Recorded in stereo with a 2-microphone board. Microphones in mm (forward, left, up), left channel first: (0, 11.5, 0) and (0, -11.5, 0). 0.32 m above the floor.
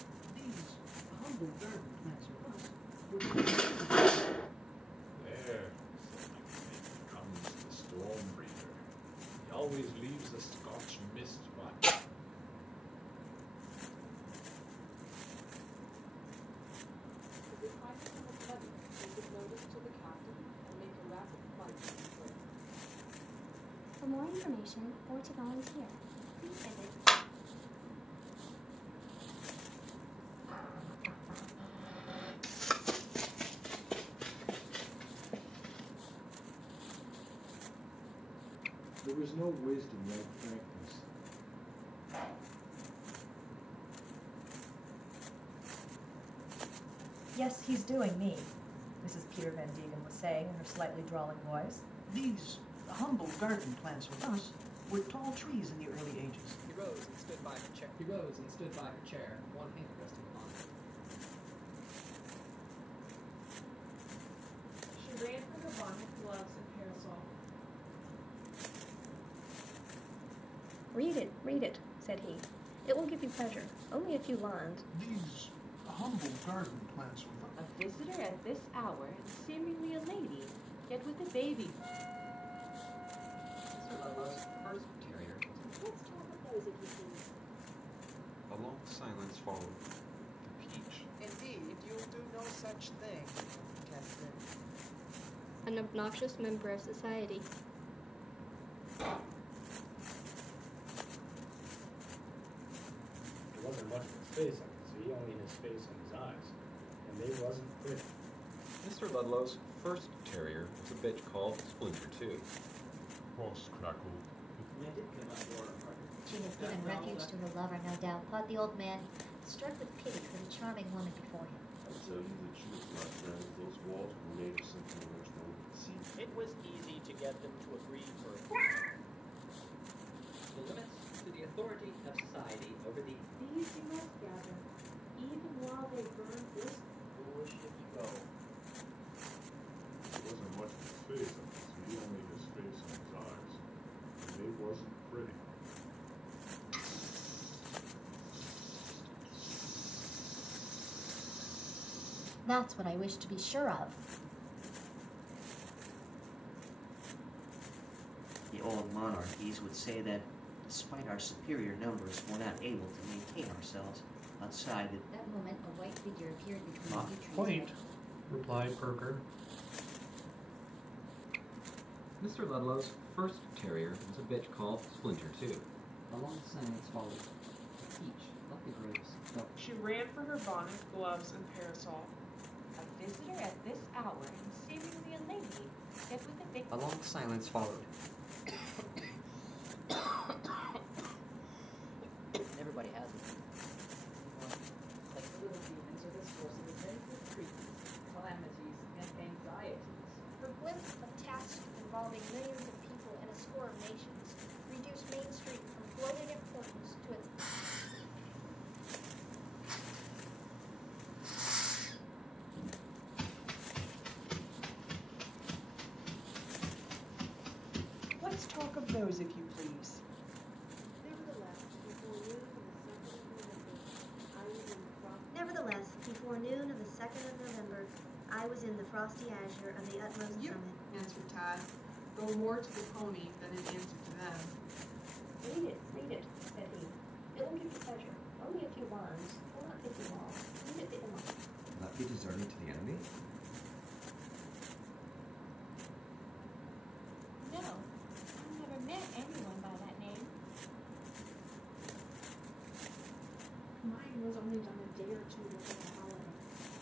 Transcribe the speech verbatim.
There comes the storm breather. He always leaves a Scotch mist spot. For more information or to volunteer, please visit There was no wisdom like frankness. Yes, he's doing me, Missus Peter Van Degen was saying in her slightly drawling voice. These humble garden plants with us were tall trees in the early ages. He rose and stood by her chair. He rose and stood by her chair, one hand resting upon her. She ran for her bonnet, gloves, and parasol. Read it, read it, said he. It will give you pleasure. Only a few lines. These humble garden plants with us. A visitor at this hour, and seemingly a lady, yet with a baby. Mister Ludlow's first terrier. Let's talk of those, if you please. A long silence followed. The peach. Indeed, you'll do no such thing, protested. An obnoxious member of society. There wasn't much of his face I could see, only his face and his eyes. And they wasn't pretty. Mister Ludlow's first terrier was a bitch called Splinter, too. Horse crackled. She has given refuge to her lover, no doubt, thought the old man, struck with pity for the charming woman before him. I tell you the truth, my friend, those walls were made of something which no one could see. It was easy to get them to agree for the limits to the authority of society over the these you must gather, even while they burn this foolish if you go. There wasn't much of his face I could see, only his face and his eyes. And they wasn't pretty. That's what I wish to be sure of. The old monarchies would say that, despite our superior numbers, we're not able to maintain ourselves outside the... At that moment, a white figure appeared between the two trees. Quite, replied Perker. Mister Ludlow's first terrier was a bitch called Splinter, too. A long silence followed. The peach, like the grapes, felt. She ran for her bonnet, gloves, and parasol. A visitor at this hour, and seemingly a lady, yet with a big... A long silence followed. And everybody has it. Like the little demons are the source of many griefs, calamities, and anxieties. Her glimpse of tasks involving millions of people and a score of nations reduced Main Street from bloated importance to its... Let's talk of those, if you please. Nevertheless, before noon of the second of November, I was in the frost... Nevertheless, before noon of the second of November, I was in the frosty azure of the utmost yep, summit. Answered Tad, though more to the pony than in answer to them. Read it, read it, said he. It will give you pleasure. Only a few lines. Will not take you long. Read it bit in mind. Not be deserting to the enemy? No. I've never met anyone by that name. Mine was only done a day or two before the holiday.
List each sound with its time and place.
0.3 s a man speaking: 50° right (ahead or behind), 6 m
3.2 s a splash: 45° left (ahead or behind), 0.9 m
5.2 s a man speaking: 35° right (ahead or behind), 4.5 m
11.8 s tearing paper: 35° left (ahead or behind), 1.7 m
17.5 s a woman speaking: 35° right (ahead or behind), 8 m
24.0 s a woman speaking: 15° right (ahead or behind), 1.9 m
27.1 s a clap: 15° left (ahead or behind), 0.6 m
30.5 s a cupboard door: 50° right (ahead or behind), 3.5 m
32.4 s running footsteps: 10° left (ahead or behind), 1.0 m; by 35.9 s 35° left (ahead or behind), 3 m
39.0 s a man speaking: centre (ahead or behind), 2.5 m
42.1 s a pop: 10° right (ahead or behind), 4.5 m
47.4 s a woman speaking: 45° right (ahead or behind), 1.9 m
52.1 s a man speaking: 35° left (ahead or behind), 2.5 m
56.7 s a man speaking: 20° right (ahead or behind), 1.0 m
58.0 s a man speaking: 60° right (ahead or behind), 4.5 m
65.0 s a woman speaking: 50° right (ahead or behind), 4 m
70.9 s a woman speaking: 25° left (ahead or behind), 0.9 m
74.9 s a man speaking: 30° left (ahead or behind), 2.5 m
77.6 s a woman speaking: 25° left (ahead or behind), 0.9 m
81.8 s a trumpet: 30° right (ahead or behind), 7.5 m
83.7 s a man speaking: 25° left (ahead or behind), 1.7 m
85.8 s a woman speaking: 40° right (ahead or behind), 8 m
88.5 s a man speaking: 25° right (ahead or behind), 1.1 m
91.2 s a woman speaking: 10° left (ahead or behind), 1.0 m
95.7 s a woman speaking: 20° right (ahead or behind), 0.9 m
99.0 s knocking: 15° right (ahead or behind), 5 m
103.5 s a man speaking: 35° right (ahead or behind), 7.5 m
108.8 s a man speaking: 20° right (ahead or behind), 1.1 m
113.4 s a man speaking: 15° left (ahead or behind), 1.2 m
114.7 s a man speaking: 30° right (ahead or behind), 3.5 m
116.3 s a woman speaking: 35° right (ahead or behind), 1.3 m
121.8 s a man speaking: 55° right (ahead or behind), 7.5 m
126.2 s a man speaking: centre (ahead or behind), 0.9 m
128.5 s a cat meowing: 5° right (ahead or behind), 1.0 m
130.5 s a man speaking: 35° right (ahead or behind), 4 m
133.3 s a woman speaking: 35° right (ahead or behind), 4 m
136.9 s a man speaking: 25° right (ahead or behind), 5.5 m
140.1 s a man speaking: 40° right (ahead or behind), 1.9 m
146.7 s a running tap: 45° right (ahead or behind), 6 m
152.4 s a woman speaking: 45° right (ahead or behind), 1.2 m
158.5 s a man speaking: 10° left (ahead or behind), 2.5 m
165.1 s a woman speaking: 25° right (ahead or behind), 4 m
166.9 s a man speaking: 40° right (ahead or behind), 2 m
172.2 s a man speaking: 55° right (ahead or behind), 2.5 m
176.1 s a man speaking: 50° right (ahead or behind), 5 m
179.6 s a woman speaking: 30° left (ahead or behind), 1.3 m
182.8 s a woman speaking: 30° left (ahead or behind), 2 m
186.7 s a man speaking: 35° right (ahead or behind), 1.2 m
188.5 s a cough: 15° right (ahead or behind), 1.4 m
192.5 s a man speaking: 15° right (ahead or behind), 1.0 m
195.3 s a woman speaking: 35° right (ahead or behind), 5 m
200.4 s a woman speaking: 30° right (ahead or behind), 1.6 m
207.4 s a hiss: 35° right (ahead or behind), 5.5 m
212.6 s footsteps: 50° left (ahead or behind), 2.5 m; by 219.1 s 15° right (ahead or behind), 4 m
218.2 s a woman speaking: 10° right (ahead or behind), 1.4 m
221.0 s a woman speaking: 30° right (ahead or behind), 5 m
225.3 s a woman speaking: 10° left (ahead or behind), 1.3 m
230.3 s a woman speaking: 35° left (ahead or behind), 3.5 m
235.4 s a woman speaking: 30° right (ahead or behind), 6.5 m
241.8 s a man speaking: 45° right (ahead or behind), 1.3 m
247.4 s a woman speaking: 45° right (ahead or behind), 1.7 m
253.8 s a woman speaking: 50° right (ahead or behind), 5.5 m